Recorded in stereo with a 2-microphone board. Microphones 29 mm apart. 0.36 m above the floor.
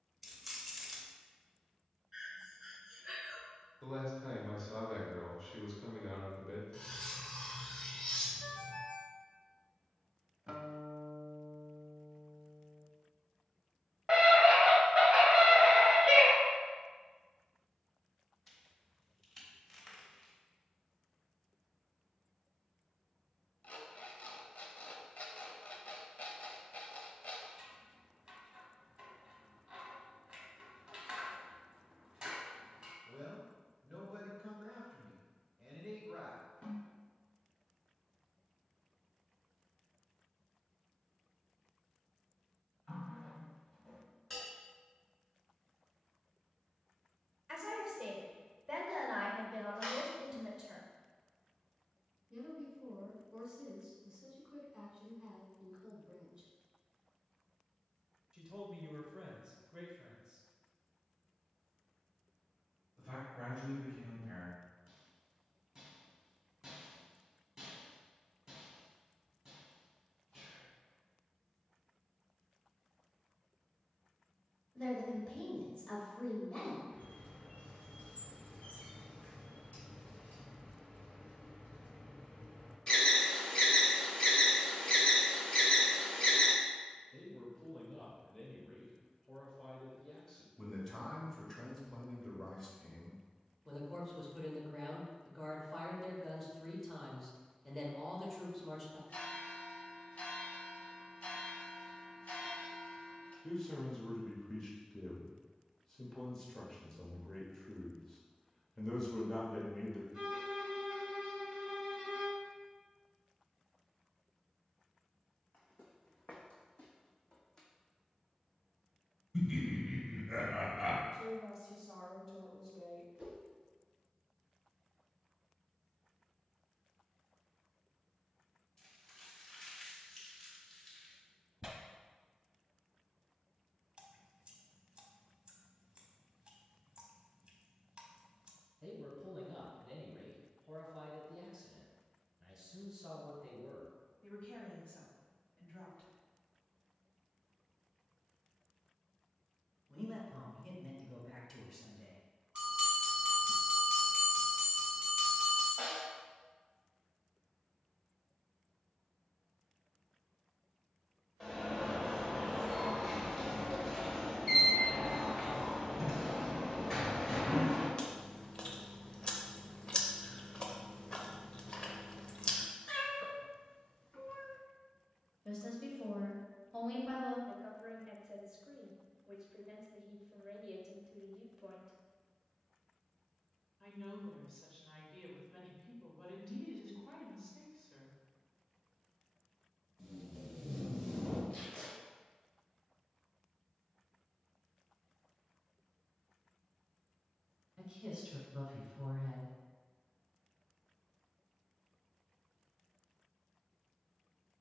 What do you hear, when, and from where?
0.2 s keys jangling: 5° right (ahead or behind), 0.7 m
2.1 s breathing: 10° right (ahead or behind), 0.9 m
3.8 s a man speaking: 10° left (ahead or behind), 1.0 m
6.7 s cutlery clinking: 30° left (ahead or behind), 0.6 m
8.4 s a ringtone: 65° left (ahead or behind), 0.7 m
10.5 s a guitar: 30° right (ahead or behind), 0.6 m
14.1 s a scream: 25° right (ahead or behind), 1.8 m
18.5 s a crack: 15° left (ahead or behind), 1.0 m
23.6 s an alarm clock: 65° left (ahead or behind), 0.5 m
27.6 s scissors: 30° right (ahead or behind), 0.9 m
33.1 s a man speaking: 20° right (ahead or behind), 1.2 m
36.6 s a snare drum: 45° left (ahead or behind), 1.7 m
42.9 s a running tap: 30° left (ahead or behind), 1.6 m
44.3 s a bell: 10° left (ahead or behind), 1.7 m
47.5 s a woman speaking: 20° right (ahead or behind), 1.0 m
49.8 s a camera shutter: 30° left (ahead or behind), 1.5 m
52.3 s a woman speaking: 30° right (ahead or behind), 1.2 m
58.3 s a man speaking: 25° right (ahead or behind), 0.9 m
63.0 s a man speaking: 5° left (ahead or behind), 1.7 m
64.9 s a rattle: 15° right (ahead or behind), 1.6 m
70.3 s whispering: 45° left (ahead or behind), 2.0 m
74.8 s a woman speaking: 30° left (ahead or behind), 1.4 m
76.9 s a squeak: 70° left (ahead or behind), 1.8 m
82.9 s an alarm: 35° left (ahead or behind), 1.1 m
87.1 s a man speaking: 20° left (ahead or behind), 0.9 m
90.6 s a man speaking: 15° left (ahead or behind), 1.1 m
93.7 s a man speaking: 5° left (ahead or behind), 0.9 m
99.1 s a bell: 60° left (ahead or behind), 1.0 m
103.4 s a man speaking: 20° left (ahead or behind), 0.8 m
110.1 s a violin: 20° right (ahead or behind), 1.5 m
115.5 s footsteps: 75° left (ahead or behind), 1.4 m; by 117.7 s 20° left (ahead or behind), 1.1 m
119.3 s laughter: 10° right (ahead or behind), 1.1 m
121.1 s a woman speaking: 10° left (ahead or behind), 1.1 m
123.2 s a whoosh: 40° right (ahead or behind), 1.6 m
128.8 s crumpling: 15° left (ahead or behind), 1.1 m
131.6 s tearing paper: 20° right (ahead or behind), 0.8 m
134.0 s dripping: 35° right (ahead or behind), 0.6 m
138.8 s a man speaking: 15° right (ahead or behind), 1.2 m
144.2 s a woman speaking: 45° left (ahead or behind), 1.6 m
149.9 s a man speaking: 15° left (ahead or behind), 0.9 m
152.6 s a bell: 35° right (ahead or behind), 1.7 m
155.8 s a snare drum: 55° left (ahead or behind), 1.6 m
161.4 s an alarm: 15° left (ahead or behind), 1.2 m
168.0 s chewing: 35° left (ahead or behind), 0.5 m
172.9 s a cat meowing: 45° left (ahead or behind), 0.6 m
175.4 s a woman speaking: 25° left (ahead or behind), 1.1 m
177.4 s a woman speaking: 15° right (ahead or behind), 0.9 m
183.8 s a woman speaking: 15° left (ahead or behind), 1.1 m
190.0 s tape being pulled: 5° right (ahead or behind), 1.8 m
191.5 s tape being pulled: 45° left (ahead or behind), 1.6 m
197.8 s a woman speaking: 35° right (ahead or behind), 1.7 m